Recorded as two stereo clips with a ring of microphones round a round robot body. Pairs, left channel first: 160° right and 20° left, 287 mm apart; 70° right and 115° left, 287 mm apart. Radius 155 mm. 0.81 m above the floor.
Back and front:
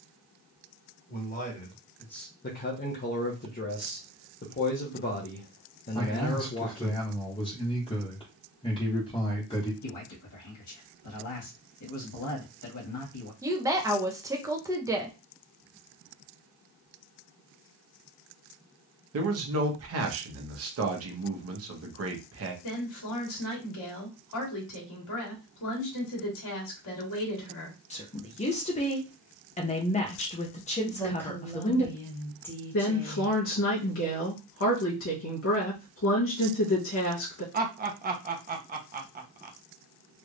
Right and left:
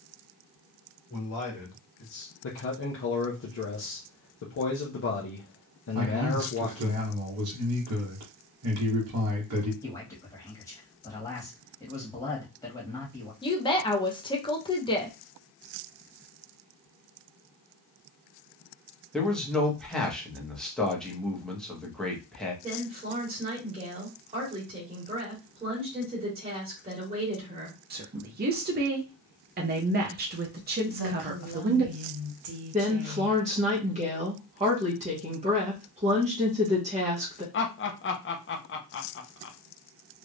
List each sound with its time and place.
1.1 s a man speaking: 100° right, 1.6 m; by 2.3 s 65° right, 1.5 m
2.4 s a man speaking: 100° right, 0.9 m
5.9 s a man speaking: 135° left, 1.2 m
9.8 s a man speaking: 145° right, 1.7 m
13.4 s a woman speaking: 35° right, 0.8 m
19.1 s a man speaking: 20° left, 1.2 m
22.6 s a woman speaking: 175° right, 1.6 m
27.9 s a woman speaking: 150° left, 0.7 m
30.9 s a woman speaking: 120° left, 1.3 m
32.7 s a woman speaking: 175° left, 1.2 m
37.5 s laughter: 30° right, 0.9 m